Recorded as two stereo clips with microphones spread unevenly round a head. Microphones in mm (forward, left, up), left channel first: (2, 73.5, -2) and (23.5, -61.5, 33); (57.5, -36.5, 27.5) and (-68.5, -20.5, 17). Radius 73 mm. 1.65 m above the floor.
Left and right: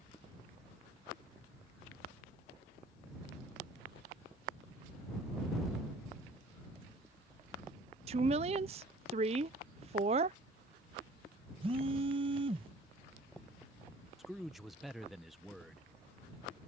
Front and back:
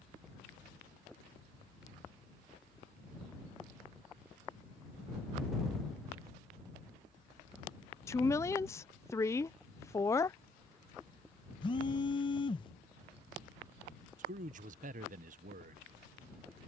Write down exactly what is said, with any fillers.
Two millions? Three? Four? Scrooge was better than his word.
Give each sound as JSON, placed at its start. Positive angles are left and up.
{"t": 8.1, "sound": "a woman speaking", "azimuth_deg": -70}
{"t": 11.6, "sound": "a phone buzzing", "azimuth_deg": -50}
{"t": 14.2, "sound": "a man speaking", "azimuth_deg": -165}